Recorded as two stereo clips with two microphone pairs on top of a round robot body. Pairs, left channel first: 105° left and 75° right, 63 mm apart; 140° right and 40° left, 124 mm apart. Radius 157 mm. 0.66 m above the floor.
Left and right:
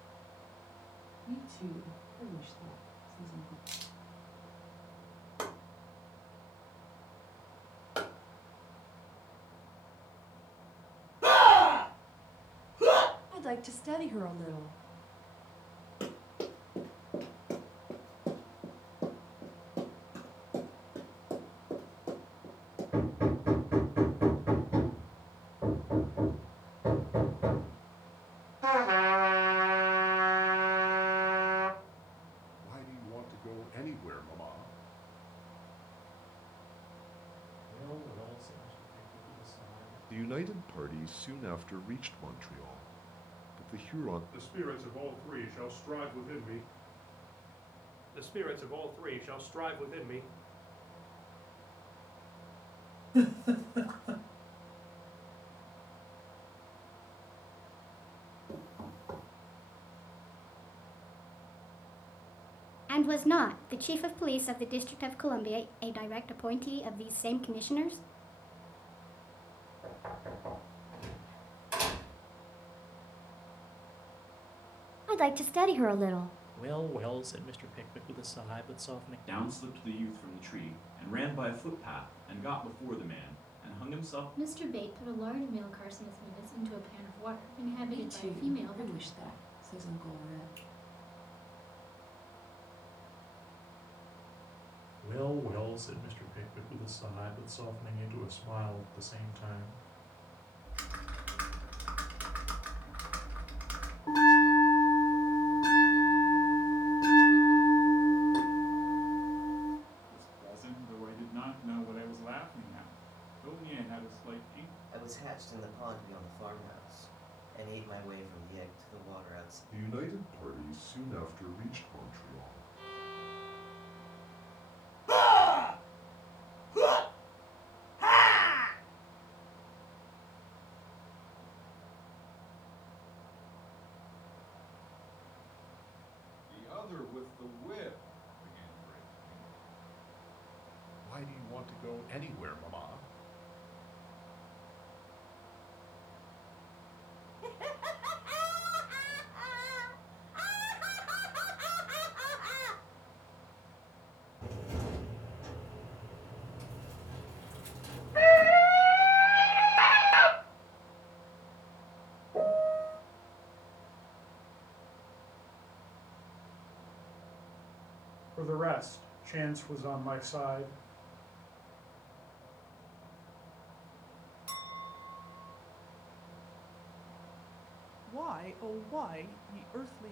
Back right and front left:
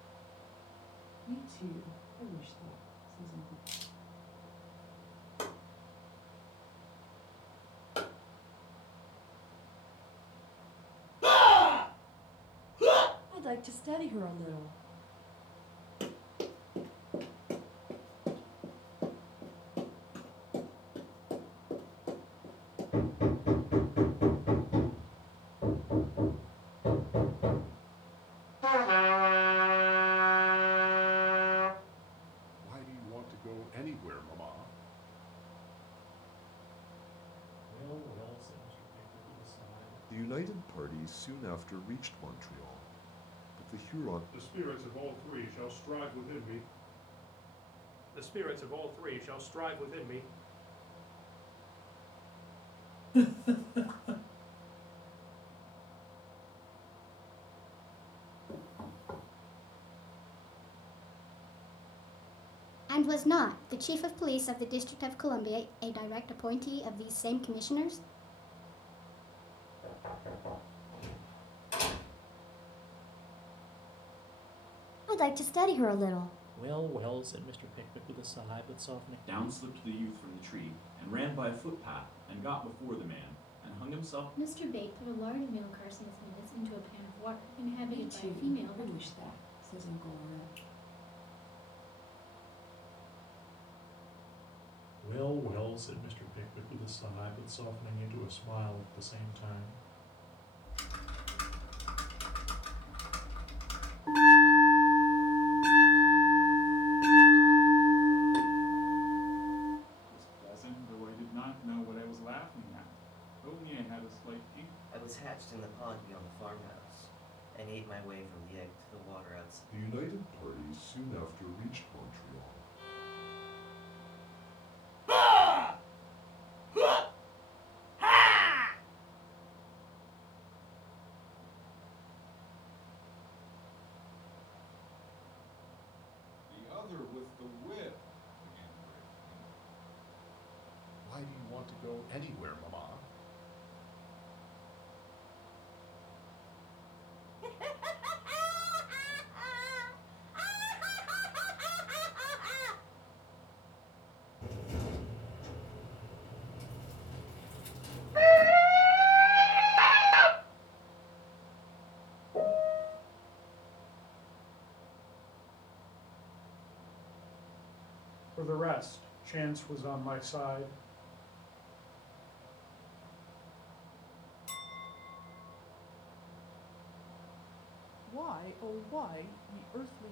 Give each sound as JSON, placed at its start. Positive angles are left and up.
{"t": 1.3, "sound": "a woman speaking", "azimuth_deg": -130, "distance_m": 2.0}
{"t": 3.7, "sound": "a crack", "azimuth_deg": -155, "distance_m": 1.2}
{"t": 5.4, "sound": "chopping", "azimuth_deg": -145, "distance_m": 2.0}
{"t": 11.2, "sound": "a scream", "azimuth_deg": -120, "distance_m": 1.9}
{"t": 13.3, "sound": "a woman speaking", "azimuth_deg": 15, "distance_m": 0.9}
{"t": 16.0, "sound": "running footsteps", "azimuth_deg": 45, "distance_m": 1.4}
{"t": 22.9, "sound": "hammering", "azimuth_deg": -130, "distance_m": 3.0}
{"t": 28.6, "sound": "a trumpet", "azimuth_deg": -100, "distance_m": 1.8}
{"t": 32.6, "sound": "a man speaking", "azimuth_deg": 85, "distance_m": 0.7}
{"t": 37.7, "sound": "a man speaking", "azimuth_deg": -160, "distance_m": 1.9}
{"t": 40.1, "sound": "a man speaking", "azimuth_deg": -110, "distance_m": 0.6}
{"t": 44.3, "sound": "a man speaking", "azimuth_deg": -130, "distance_m": 3.5}
{"t": 48.1, "sound": "a man speaking", "azimuth_deg": -20, "distance_m": 1.2}
{"t": 53.1, "sound": "a giggle", "azimuth_deg": -105, "distance_m": 1.2}
{"t": 58.5, "sound": "knocking", "azimuth_deg": -70, "distance_m": 1.2}
{"t": 62.9, "sound": "a woman speaking", "azimuth_deg": 165, "distance_m": 0.6}
{"t": 69.8, "sound": "knocking", "azimuth_deg": -140, "distance_m": 3.0}
{"t": 75.1, "sound": "a woman speaking", "azimuth_deg": -115, "distance_m": 0.6}
{"t": 76.6, "sound": "a man speaking", "azimuth_deg": 15, "distance_m": 0.7}
{"t": 79.3, "sound": "a man speaking", "azimuth_deg": 25, "distance_m": 1.4}
{"t": 84.4, "sound": "a woman speaking", "azimuth_deg": -155, "distance_m": 2.0}
{"t": 87.9, "sound": "a woman speaking", "azimuth_deg": -155, "distance_m": 2.5}
{"t": 90.6, "sound": "a finger snap", "azimuth_deg": -115, "distance_m": 2.5}
{"t": 95.0, "sound": "a man speaking", "azimuth_deg": -125, "distance_m": 2.5}
{"t": 100.7, "sound": "typing on a keyboard", "azimuth_deg": -130, "distance_m": 1.2}
{"t": 104.1, "sound": "a bell", "azimuth_deg": 115, "distance_m": 0.6}
{"t": 110.1, "sound": "a man speaking", "azimuth_deg": -90, "distance_m": 1.3}
{"t": 114.9, "sound": "a man speaking", "azimuth_deg": -70, "distance_m": 1.2}
{"t": 119.7, "sound": "a man speaking", "azimuth_deg": -125, "distance_m": 3.0}
{"t": 122.8, "sound": "a violin", "azimuth_deg": -150, "distance_m": 1.4}
{"t": 125.1, "sound": "a scream", "azimuth_deg": 100, "distance_m": 1.2}
{"t": 136.5, "sound": "a man speaking", "azimuth_deg": 35, "distance_m": 1.9}
{"t": 141.1, "sound": "a man speaking", "azimuth_deg": 165, "distance_m": 0.9}
{"t": 147.4, "sound": "laughter", "azimuth_deg": -25, "distance_m": 1.1}
{"t": 154.4, "sound": "a cupboard door", "azimuth_deg": -125, "distance_m": 3.0}
{"t": 158.2, "sound": "a scream", "azimuth_deg": 75, "distance_m": 1.2}
{"t": 162.3, "sound": "a piano", "azimuth_deg": -130, "distance_m": 2.5}
{"t": 168.4, "sound": "a man speaking", "azimuth_deg": -90, "distance_m": 1.6}
{"t": 174.5, "sound": "a clink", "azimuth_deg": -140, "distance_m": 2.5}
{"t": 178.1, "sound": "a woman speaking", "azimuth_deg": -160, "distance_m": 0.6}